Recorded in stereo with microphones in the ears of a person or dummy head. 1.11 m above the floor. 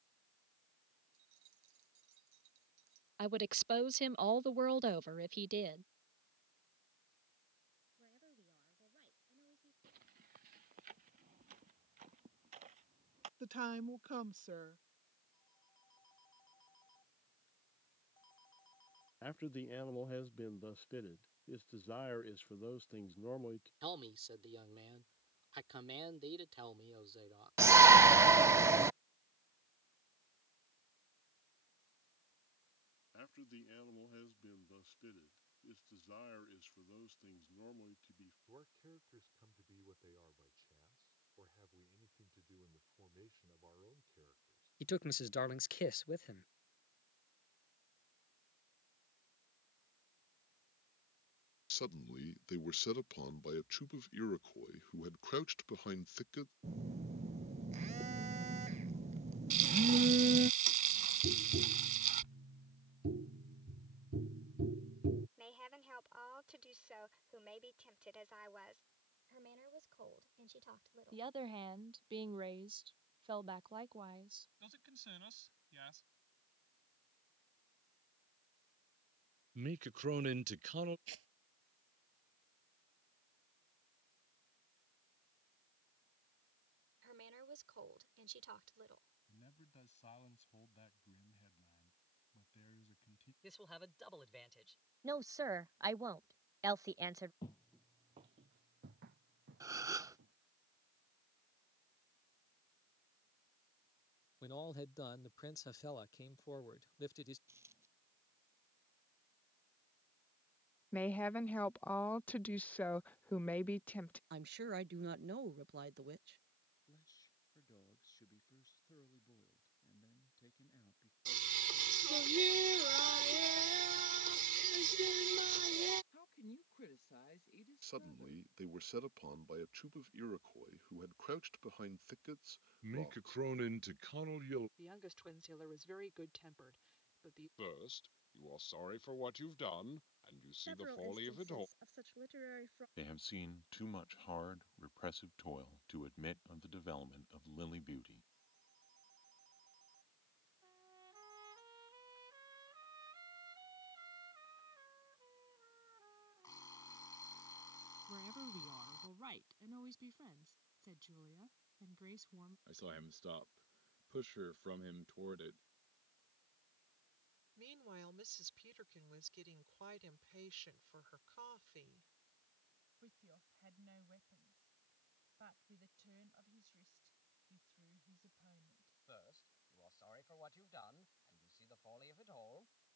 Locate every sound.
1.1 s keys jangling: 80° right; by 3.1 s 75° right (ahead or behind)
3.2 s a woman speaking: 50° right (ahead or behind)
8.0 s a woman speaking: 40° right (ahead or behind)
9.8 s footsteps: 55° right (ahead or behind); by 13.3 s 40° right (ahead or behind)
13.4 s a woman speaking: 40° right (ahead or behind)
15.3 s a phone ringing: 25° left (ahead or behind)
19.2 s a man speaking: 10° left (ahead or behind)
23.8 s a man speaking: 30° right (ahead or behind)
27.6 s a shout: 15° right (ahead or behind)
33.1 s a man speaking: 80° left
38.5 s a man speaking: 25° right (ahead or behind)
44.8 s a man speaking: 45° left (ahead or behind)
51.7 s a man speaking: 55° left (ahead or behind)
56.6 s a phone buzzing: 35° right (ahead or behind)
59.5 s frying: 45° right (ahead or behind)
61.2 s tapping: 60° right (ahead or behind)
65.4 s a woman speaking: 5° right (ahead or behind)
69.3 s a woman speaking: 65° right (ahead or behind)
71.1 s a woman speaking: 25° right (ahead or behind)
74.6 s a man speaking: 80° right
79.5 s a man speaking: 45° right (ahead or behind)
81.1 s tearing paper: 90° right
87.0 s a woman speaking: 80° right
89.3 s a man speaking: 40° left (ahead or behind)
93.4 s a man speaking: 5° left (ahead or behind)
95.0 s a woman speaking: 15° right (ahead or behind)
97.4 s footsteps: 20° left (ahead or behind); by 100.3 s 70° right (ahead or behind)
99.6 s a gasp: 15° right (ahead or behind)
104.4 s a man speaking: 20° left (ahead or behind)
107.5 s a dropped coin: 15° right (ahead or behind)
110.9 s a woman speaking: 10° left (ahead or behind)
114.3 s a woman speaking: 55° right (ahead or behind)
116.9 s a man speaking: 25° left (ahead or behind)
121.2 s singing: 45° right (ahead or behind)
126.1 s a woman speaking: 55° left (ahead or behind)
127.8 s a man speaking: 50° right (ahead or behind)
132.8 s a man speaking: 55° right (ahead or behind)
134.8 s a woman speaking: centre (ahead or behind)
137.6 s a man speaking: 30° left (ahead or behind)
140.7 s a woman speaking: 75° right (ahead or behind)
143.0 s a man speaking: 35° left (ahead or behind)
148.3 s a phone ringing: 80° right
150.6 s a trumpet: 25° right (ahead or behind)
156.4 s an alarm clock: 20° left (ahead or behind)
158.1 s a woman speaking: 25° right (ahead or behind)
162.7 s a man speaking: 65° right (ahead or behind)
167.6 s a woman speaking: 85° right
173.0 s a woman speaking: 65° right (ahead or behind)
179.1 s a man speaking: 25° left (ahead or behind)